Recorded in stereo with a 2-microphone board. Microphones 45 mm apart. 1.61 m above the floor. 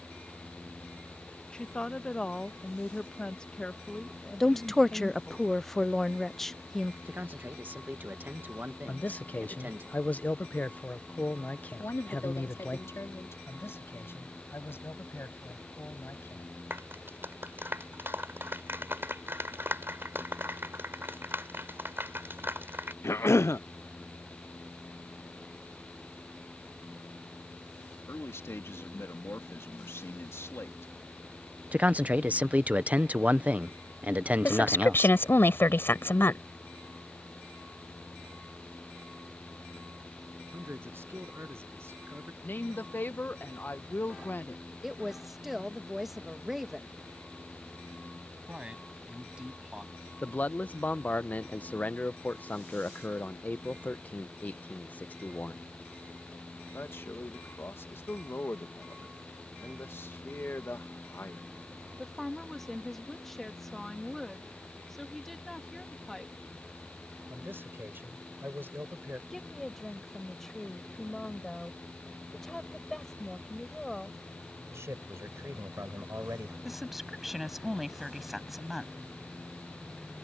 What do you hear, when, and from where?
1.5 s a woman speaking: 20° left (ahead or behind)
4.4 s a woman speaking: 5° left (ahead or behind)
7.0 s a man speaking: 45° right (ahead or behind)
8.9 s a man speaking: 40° left (ahead or behind)
11.8 s a woman speaking: 85° left
13.5 s a man speaking: 60° left (ahead or behind)
16.7 s a clap: 55° right (ahead or behind)
23.0 s a cough: 80° left
28.1 s a man speaking: 75° left (ahead or behind)
31.7 s a man speaking: 35° right (ahead or behind)
34.4 s a woman speaking: 55° left (ahead or behind)
40.5 s a man speaking: 65° right (ahead or behind)
42.4 s a woman speaking: 45° left (ahead or behind)
44.8 s a woman speaking: 5° right (ahead or behind)
48.5 s a man speaking: 20° right (ahead or behind)
50.2 s a man speaking: 40° left (ahead or behind)
56.7 s a man speaking: 60° left (ahead or behind)
62.0 s a woman speaking: 5° left (ahead or behind)
67.3 s a man speaking: 55° right (ahead or behind)
69.3 s a woman speaking: 10° left (ahead or behind)
74.7 s a man speaking: 85° right
76.6 s a woman speaking: 5° right (ahead or behind)